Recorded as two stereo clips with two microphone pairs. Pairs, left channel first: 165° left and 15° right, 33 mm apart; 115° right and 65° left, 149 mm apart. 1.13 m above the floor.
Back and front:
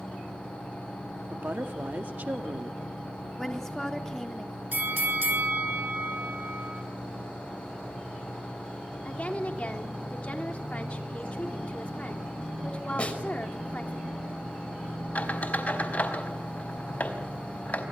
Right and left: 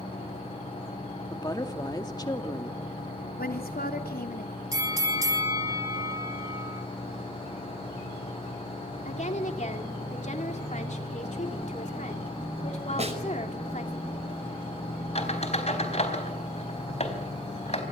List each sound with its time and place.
1.3 s a woman speaking: 45° right, 2 m
3.4 s a woman speaking: 120° right, 3 m
4.7 s a bell: straight ahead, 4 m
9.1 s a woman speaking: 150° right, 3.5 m
13.0 s a snare drum: 115° left, 5 m
15.2 s a squeak: 160° right, 4.5 m